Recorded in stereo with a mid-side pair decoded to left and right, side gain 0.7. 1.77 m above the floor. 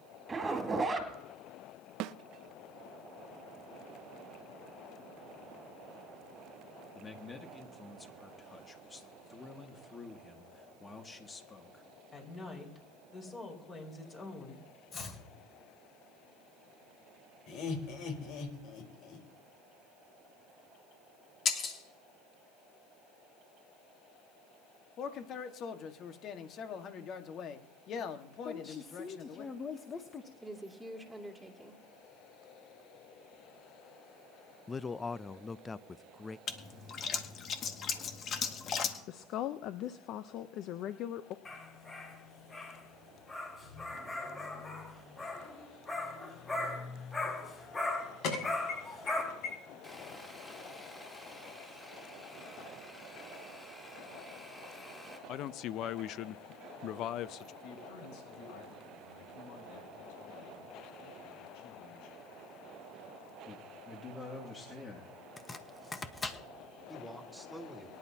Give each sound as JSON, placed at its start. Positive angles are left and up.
{"t": 0.3, "sound": "a zipper", "azimuth_deg": -25, "distance_m": 2.5}
{"t": 2.0, "sound": "a snare drum", "azimuth_deg": -60, "distance_m": 0.7}
{"t": 6.9, "sound": "a man speaking", "azimuth_deg": 20, "distance_m": 2.0}
{"t": 12.1, "sound": "a woman speaking", "azimuth_deg": 25, "distance_m": 5.5}
{"t": 14.9, "sound": "chopping", "azimuth_deg": 35, "distance_m": 5.0}
{"t": 17.5, "sound": "laughter", "azimuth_deg": 55, "distance_m": 4.5}
{"t": 21.4, "sound": "breaking glass", "azimuth_deg": 35, "distance_m": 2.5}
{"t": 25.0, "sound": "a man speaking", "azimuth_deg": 45, "distance_m": 1.7}
{"t": 28.4, "sound": "a woman speaking", "azimuth_deg": 30, "distance_m": 1.3}
{"t": 30.4, "sound": "a woman speaking", "azimuth_deg": -10, "distance_m": 2.5}
{"t": 34.7, "sound": "a man speaking", "azimuth_deg": 15, "distance_m": 0.5}
{"t": 36.5, "sound": "a splash", "azimuth_deg": 40, "distance_m": 1.8}
{"t": 39.1, "sound": "a woman speaking", "azimuth_deg": 55, "distance_m": 0.8}
{"t": 41.5, "sound": "a dog barking", "azimuth_deg": 20, "distance_m": 6.0}
{"t": 48.2, "sound": "an alarm", "azimuth_deg": 60, "distance_m": 7.0}
{"t": 49.8, "sound": "sawing", "azimuth_deg": 15, "distance_m": 3.5}
{"t": 55.3, "sound": "a man speaking", "azimuth_deg": 50, "distance_m": 0.6}
{"t": 57.6, "sound": "a man speaking", "azimuth_deg": 70, "distance_m": 9.5}
{"t": 63.5, "sound": "a man speaking", "azimuth_deg": 25, "distance_m": 2.5}
{"t": 65.4, "sound": "chopping", "azimuth_deg": 15, "distance_m": 1.3}
{"t": 66.9, "sound": "a man speaking", "azimuth_deg": -5, "distance_m": 3.0}